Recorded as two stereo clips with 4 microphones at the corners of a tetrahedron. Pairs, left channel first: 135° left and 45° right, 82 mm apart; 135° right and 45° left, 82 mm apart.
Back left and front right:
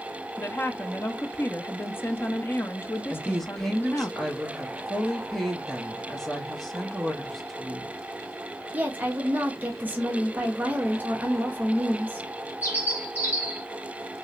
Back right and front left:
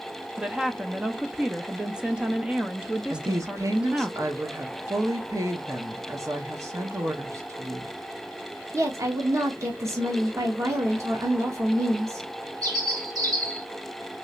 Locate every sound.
0.4 s a woman speaking: 115° left, 0.5 m
3.1 s a woman speaking: 50° left, 0.8 m
8.7 s a woman speaking: 15° left, 0.8 m
12.6 s a bird: 75° left, 1.2 m